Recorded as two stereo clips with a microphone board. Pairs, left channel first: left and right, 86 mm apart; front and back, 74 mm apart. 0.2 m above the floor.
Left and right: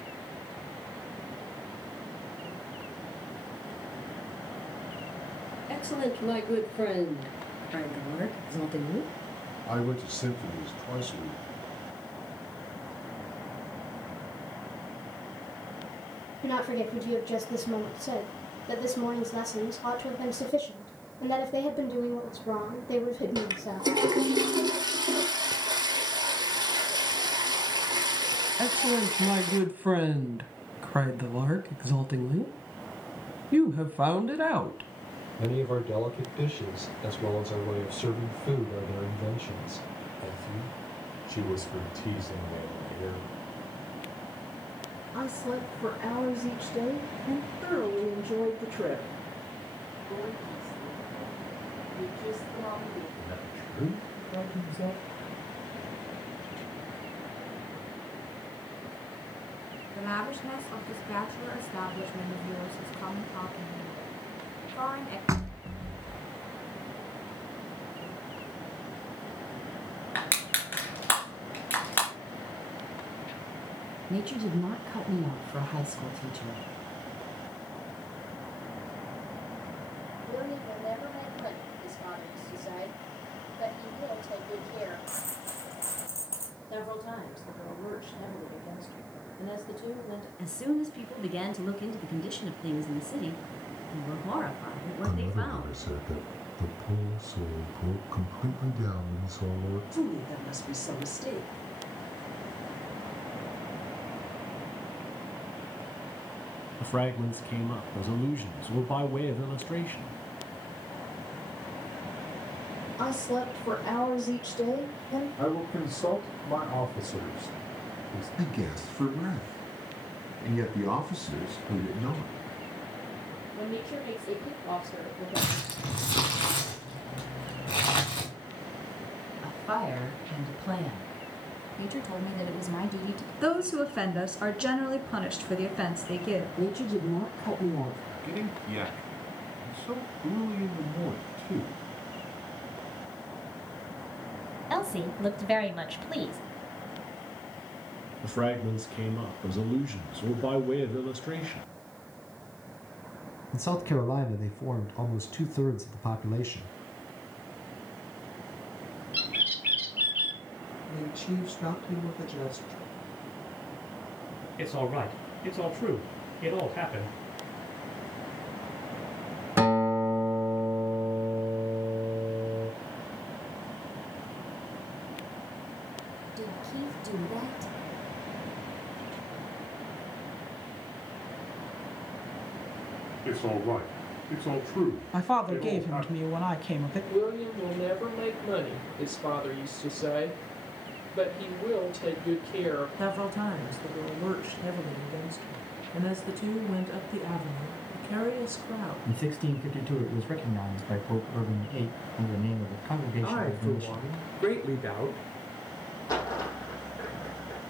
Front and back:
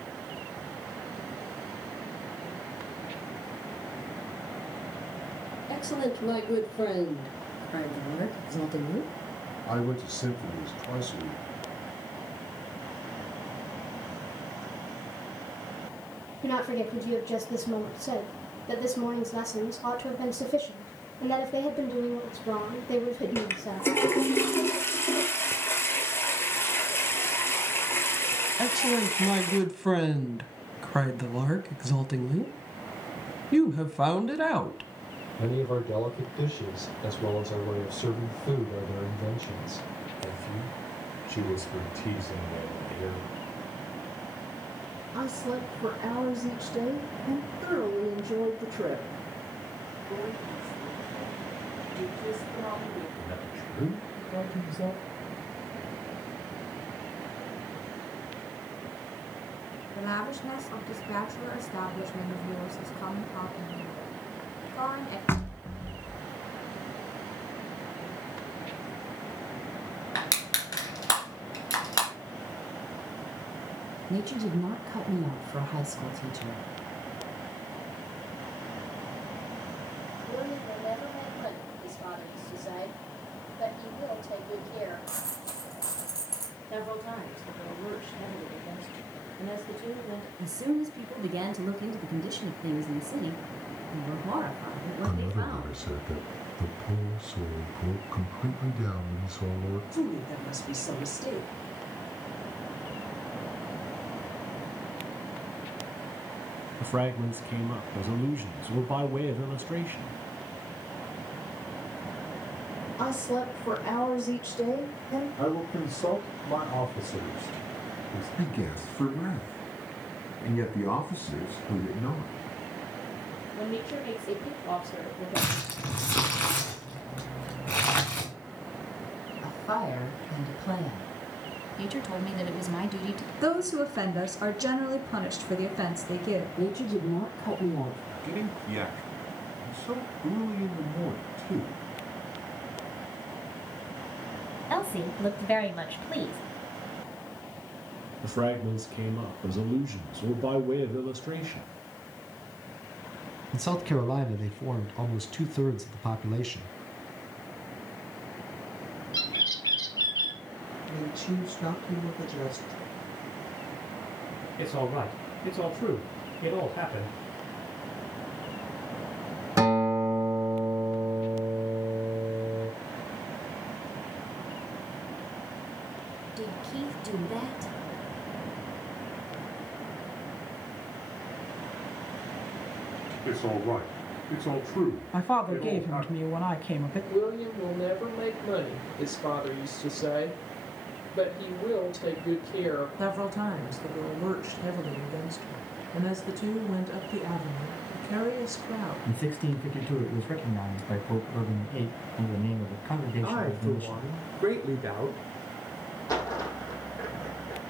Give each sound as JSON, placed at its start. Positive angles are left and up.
{"t": 5.7, "sound": "a woman speaking", "azimuth_deg": 20, "distance_m": 3.5}
{"t": 9.7, "sound": "a man speaking", "azimuth_deg": 15, "distance_m": 4.5}
{"t": 16.4, "sound": "a woman speaking", "azimuth_deg": 45, "distance_m": 4.5}
{"t": 23.4, "sound": "a toilet flushing", "azimuth_deg": -55, "distance_m": 1.2}
{"t": 28.6, "sound": "a woman speaking", "azimuth_deg": -100, "distance_m": 1.0}
{"t": 35.4, "sound": "a man speaking", "azimuth_deg": 25, "distance_m": 6.0}
{"t": 40.2, "sound": "a man speaking", "azimuth_deg": 50, "distance_m": 4.5}
{"t": 45.1, "sound": "a woman speaking", "azimuth_deg": -165, "distance_m": 2.5}
{"t": 50.1, "sound": "a woman speaking", "azimuth_deg": 140, "distance_m": 2.5}
{"t": 53.1, "sound": "a man speaking", "azimuth_deg": 35, "distance_m": 3.0}
{"t": 60.0, "sound": "a woman speaking", "azimuth_deg": 25, "distance_m": 1.8}
{"t": 65.3, "sound": "knocking", "azimuth_deg": -50, "distance_m": 1.2}
{"t": 70.2, "sound": "crushing", "azimuth_deg": 25, "distance_m": 3.0}
{"t": 74.1, "sound": "a woman speaking", "azimuth_deg": -165, "distance_m": 2.0}
{"t": 80.3, "sound": "a woman speaking", "azimuth_deg": 40, "distance_m": 7.0}
{"t": 85.1, "sound": "a dropped coin", "azimuth_deg": 30, "distance_m": 2.5}
{"t": 86.7, "sound": "a woman speaking", "azimuth_deg": 55, "distance_m": 3.5}
{"t": 90.4, "sound": "a woman speaking", "azimuth_deg": 170, "distance_m": 2.5}
{"t": 95.0, "sound": "a man speaking", "azimuth_deg": -105, "distance_m": 2.0}
{"t": 99.9, "sound": "a woman speaking", "azimuth_deg": 35, "distance_m": 7.0}
{"t": 106.8, "sound": "a man speaking", "azimuth_deg": 145, "distance_m": 1.2}
{"t": 113.0, "sound": "a woman speaking", "azimuth_deg": 50, "distance_m": 4.5}
{"t": 115.4, "sound": "a man speaking", "azimuth_deg": 35, "distance_m": 5.5}
{"t": 118.4, "sound": "a man speaking", "azimuth_deg": -15, "distance_m": 1.6}
{"t": 123.6, "sound": "a woman speaking", "azimuth_deg": 45, "distance_m": 4.0}
{"t": 125.3, "sound": "crumpling", "azimuth_deg": 65, "distance_m": 3.5}
{"t": 129.4, "sound": "a woman speaking", "azimuth_deg": -15, "distance_m": 2.0}
{"t": 131.8, "sound": "a woman speaking", "azimuth_deg": 85, "distance_m": 1.2}
{"t": 133.4, "sound": "a woman speaking", "azimuth_deg": -165, "distance_m": 1.9}
{"t": 136.6, "sound": "a woman speaking", "azimuth_deg": 35, "distance_m": 6.0}
{"t": 138.1, "sound": "a man speaking", "azimuth_deg": -150, "distance_m": 2.0}
{"t": 144.7, "sound": "a woman speaking", "azimuth_deg": -15, "distance_m": 1.5}
{"t": 148.2, "sound": "a man speaking", "azimuth_deg": -170, "distance_m": 2.5}
{"t": 153.5, "sound": "a man speaking", "azimuth_deg": 85, "distance_m": 1.1}
{"t": 159.1, "sound": "a bird", "azimuth_deg": -25, "distance_m": 1.3}
{"t": 160.9, "sound": "a woman speaking", "azimuth_deg": 15, "distance_m": 6.5}
{"t": 164.6, "sound": "a man speaking", "azimuth_deg": 10, "distance_m": 4.0}
{"t": 169.6, "sound": "a guitar", "azimuth_deg": -145, "distance_m": 2.5}
{"t": 176.4, "sound": "a woman speaking", "azimuth_deg": -100, "distance_m": 1.8}
{"t": 183.2, "sound": "a man speaking", "azimuth_deg": 25, "distance_m": 4.5}
{"t": 185.1, "sound": "a woman speaking", "azimuth_deg": 5, "distance_m": 1.0}
{"t": 187.1, "sound": "a woman speaking", "azimuth_deg": 20, "distance_m": 4.5}
{"t": 193.0, "sound": "a woman speaking", "azimuth_deg": -145, "distance_m": 2.0}
{"t": 199.1, "sound": "a man speaking", "azimuth_deg": 35, "distance_m": 1.7}
{"t": 203.2, "sound": "a man speaking", "azimuth_deg": 150, "distance_m": 2.5}
{"t": 206.1, "sound": "a dropped coin", "azimuth_deg": 40, "distance_m": 4.0}